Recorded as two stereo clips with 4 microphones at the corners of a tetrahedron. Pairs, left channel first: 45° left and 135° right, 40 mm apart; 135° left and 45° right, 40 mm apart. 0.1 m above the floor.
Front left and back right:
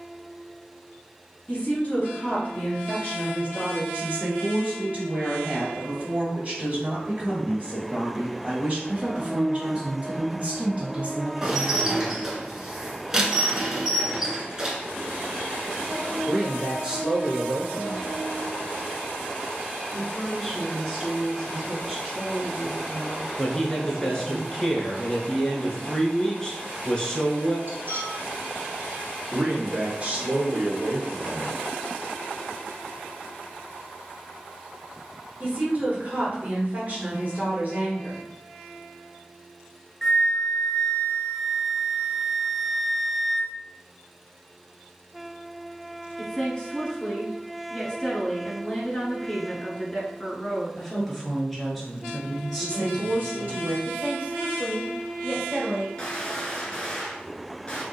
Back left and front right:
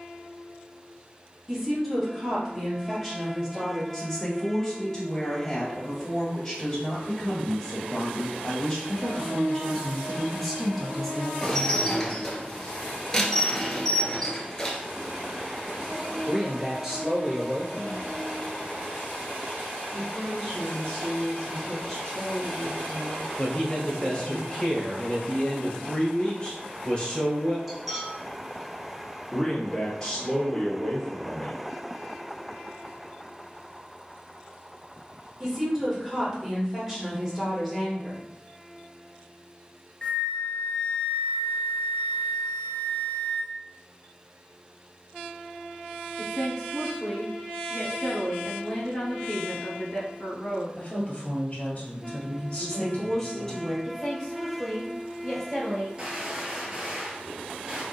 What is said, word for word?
He seemed to have caught the infection of his daughters since they forced me to wear a hat of a form which does not become me, said Darby. I wish I thought the form chose me for the instinct of his love. Green backed slowly away from him. But he had the best of care, and at the end of three weeks was so well. Green backed slowly away from him. He seemed to have caught the infection of his daughter's anger. It sank swiftly, yet steadily, and landed on the pavement of the Deptford Road. I felt the falling gentleman turning since they forced me to wear. It sank swiftly, yet steadily.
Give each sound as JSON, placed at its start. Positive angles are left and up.
{"t": 1.5, "sound": "a woman speaking", "azimuth_deg": 30, "distance_m": 2.0}
{"t": 3.9, "sound": "a woman speaking", "azimuth_deg": -155, "distance_m": 1.9}
{"t": 8.9, "sound": "a woman speaking", "azimuth_deg": -145, "distance_m": 1.5}
{"t": 11.4, "sound": "dishes clattering", "azimuth_deg": 175, "distance_m": 1.0}
{"t": 16.3, "sound": "a man speaking", "azimuth_deg": -105, "distance_m": 1.3}
{"t": 19.9, "sound": "a woman speaking", "azimuth_deg": 135, "distance_m": 1.6}
{"t": 23.4, "sound": "a man speaking", "azimuth_deg": 95, "distance_m": 1.3}
{"t": 27.7, "sound": "cutlery clinking", "azimuth_deg": -130, "distance_m": 1.4}
{"t": 29.3, "sound": "a man speaking", "azimuth_deg": -170, "distance_m": 1.4}
{"t": 35.4, "sound": "a woman speaking", "azimuth_deg": -130, "distance_m": 1.9}
{"t": 40.0, "sound": "a flute", "azimuth_deg": 115, "distance_m": 0.7}
{"t": 46.2, "sound": "a woman speaking", "azimuth_deg": 75, "distance_m": 1.1}
{"t": 50.8, "sound": "a woman speaking", "azimuth_deg": 130, "distance_m": 1.6}
{"t": 52.5, "sound": "a woman speaking", "azimuth_deg": -150, "distance_m": 1.7}
{"t": 53.9, "sound": "a woman speaking", "azimuth_deg": -165, "distance_m": 1.8}
{"t": 56.0, "sound": "a gunshot", "azimuth_deg": 0, "distance_m": 1.0}